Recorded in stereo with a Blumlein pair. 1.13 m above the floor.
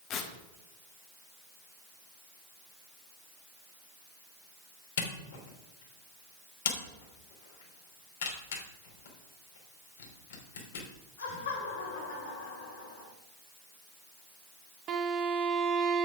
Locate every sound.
0.1 s tearing paper: 30° left, 1.4 m
5.0 s a camera shutter: 60° left, 3 m
11.2 s laughter: 70° left, 4 m
14.9 s a violin: 30° right, 1.3 m